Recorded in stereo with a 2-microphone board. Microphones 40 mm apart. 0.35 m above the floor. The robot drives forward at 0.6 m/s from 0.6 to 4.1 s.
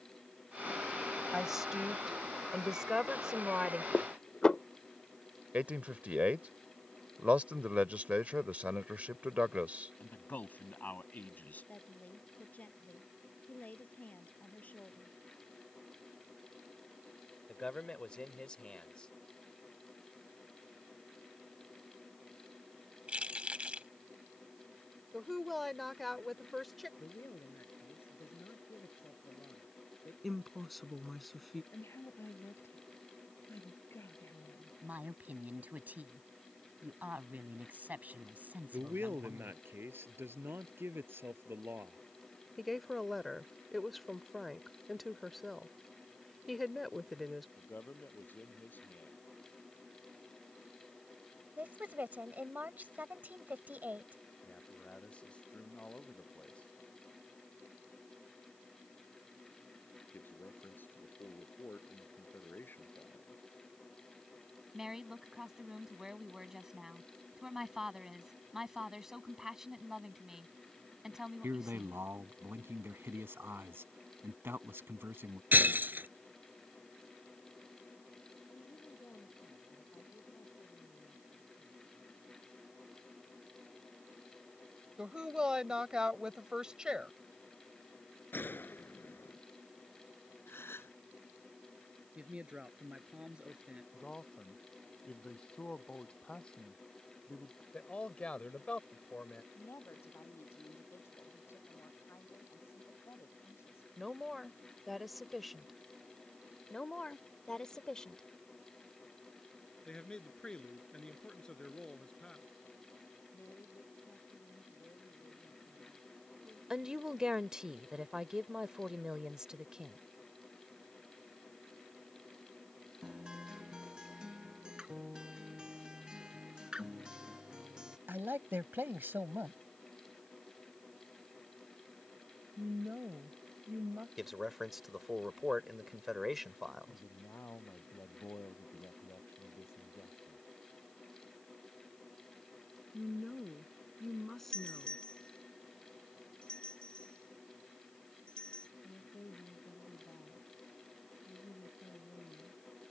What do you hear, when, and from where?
1.3 s a woman speaking: 10° right (ahead or behind); by 3.8 s 20° right (ahead or behind)
3.9 s dishes clattering: 20° left (ahead or behind)
5.5 s a man speaking: 35° right (ahead or behind)
10.0 s a man speaking: 45° left (ahead or behind)
11.7 s a woman speaking: 40° left (ahead or behind)
17.5 s a man speaking: 25° left (ahead or behind)
23.1 s keys jangling: 30° right (ahead or behind)
25.1 s a woman speaking: centre (ahead or behind)
27.0 s a man speaking: 75° left (ahead or behind)
30.2 s a woman speaking: centre (ahead or behind)
31.7 s a woman speaking: 80° left
34.8 s a woman speaking: 45° right (ahead or behind)
38.7 s a man speaking: 65° right (ahead or behind)
42.6 s a woman speaking: centre (ahead or behind)
47.6 s a man speaking: 50° left (ahead or behind)
51.6 s a woman speaking: 45° right (ahead or behind)
54.4 s a man speaking: 30° left (ahead or behind)
60.1 s a man speaking: 55° left (ahead or behind)
64.7 s a woman speaking: 10° right (ahead or behind)
71.4 s a man speaking: 65° right (ahead or behind)
75.5 s breaking glass: 55° right (ahead or behind)
78.5 s a woman speaking: 80° left
85.0 s a woman speaking: 20° right (ahead or behind)
88.3 s a gunshot: 55° left (ahead or behind)
90.5 s a gasp: 75° left (ahead or behind)
92.2 s a man speaking: 25° right (ahead or behind)
93.9 s a man speaking: 25° left (ahead or behind)
97.7 s a man speaking: 35° left (ahead or behind)
99.5 s a woman speaking: 80° left
104.0 s a woman speaking: centre (ahead or behind)
106.7 s a woman speaking: 15° left (ahead or behind)
109.8 s a man speaking: 20° left (ahead or behind)
113.3 s a woman speaking: 65° left (ahead or behind)
116.7 s a woman speaking: 15° right (ahead or behind)
123.0 s a guitar: 20° right (ahead or behind)
128.1 s a man speaking: 55° right (ahead or behind)
132.6 s a woman speaking: 45° right (ahead or behind)
134.2 s a man speaking: 5° right (ahead or behind)
136.9 s a man speaking: 85° left
142.9 s a woman speaking: 10° left (ahead or behind)
144.5 s a doorbell: 25° left (ahead or behind)
148.8 s a woman speaking: 60° left (ahead or behind)